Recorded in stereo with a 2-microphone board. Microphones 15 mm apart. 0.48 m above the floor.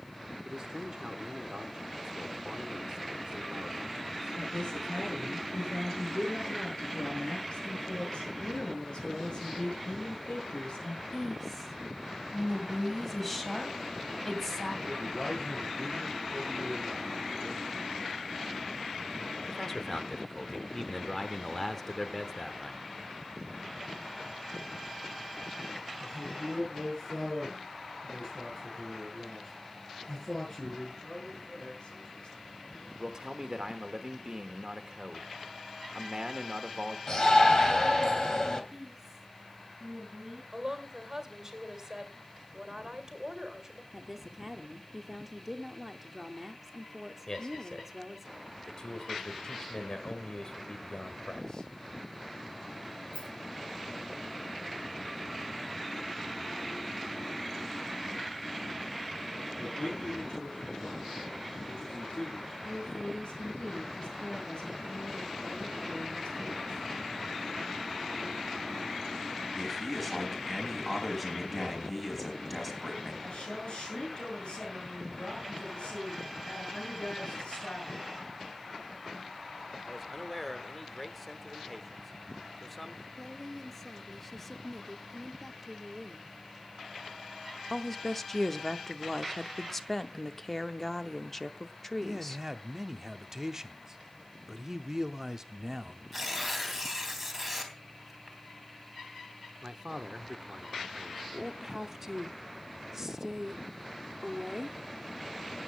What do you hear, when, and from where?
0.5 s a man speaking: 35° right (ahead or behind), 1.1 m
4.4 s a woman speaking: 55° left (ahead or behind), 5.5 m
11.1 s a woman speaking: 15° left (ahead or behind), 3 m
14.8 s a man speaking: 55° left (ahead or behind), 8 m
19.5 s a man speaking: 25° left (ahead or behind), 1.0 m
26.0 s a man speaking: 35° left (ahead or behind), 7.5 m
31.0 s a man speaking: 50° left (ahead or behind), 5.5 m
33.0 s a man speaking: 40° right (ahead or behind), 1.6 m
37.1 s a shout: 40° left (ahead or behind), 3 m
38.7 s a woman speaking: 15° right (ahead or behind), 3.5 m
40.5 s a woman speaking: 25° right (ahead or behind), 2.5 m
43.9 s a woman speaking: 10° right (ahead or behind), 0.9 m
47.3 s a man speaking: 45° left (ahead or behind), 1.5 m
53.1 s a rattle: 80° left, 4.5 m
59.6 s a man speaking: 65° left (ahead or behind), 7 m
62.6 s a woman speaking: 65° left (ahead or behind), 4.5 m
69.6 s a man speaking: 10° left (ahead or behind), 4.5 m
73.2 s a woman speaking: 70° left (ahead or behind), 7.5 m
79.9 s a man speaking: 5° left (ahead or behind), 1.1 m
83.2 s a woman speaking: 15° left (ahead or behind), 0.9 m
87.7 s a woman speaking: 20° left (ahead or behind), 0.7 m
92.0 s a man speaking: 20° right (ahead or behind), 0.7 m
96.1 s tearing paper: 5° left (ahead or behind), 3 m
99.6 s a man speaking: 35° right (ahead or behind), 0.8 m
101.3 s a woman speaking: 20° right (ahead or behind), 0.9 m